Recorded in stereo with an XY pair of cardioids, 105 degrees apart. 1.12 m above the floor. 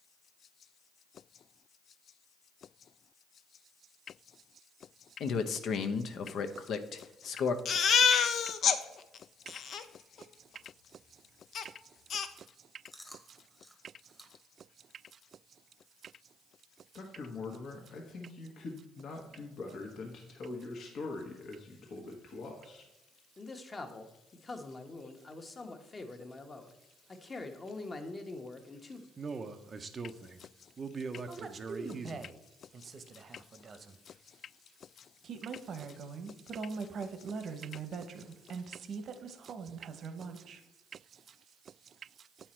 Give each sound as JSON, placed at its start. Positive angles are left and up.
{"t": 5.2, "sound": "a man speaking", "azimuth_deg": 60, "distance_m": 0.8}
{"t": 7.7, "sound": "a baby crying", "azimuth_deg": 55, "distance_m": 0.6}
{"t": 12.8, "sound": "chewing", "azimuth_deg": 5, "distance_m": 1.1}
{"t": 16.9, "sound": "a man speaking", "azimuth_deg": 60, "distance_m": 1.2}
{"t": 23.4, "sound": "a man speaking", "azimuth_deg": 25, "distance_m": 1.1}
{"t": 29.2, "sound": "a man speaking", "azimuth_deg": -35, "distance_m": 0.5}
{"t": 31.3, "sound": "a man speaking", "azimuth_deg": -40, "distance_m": 0.8}
{"t": 35.2, "sound": "a woman speaking", "azimuth_deg": -60, "distance_m": 0.9}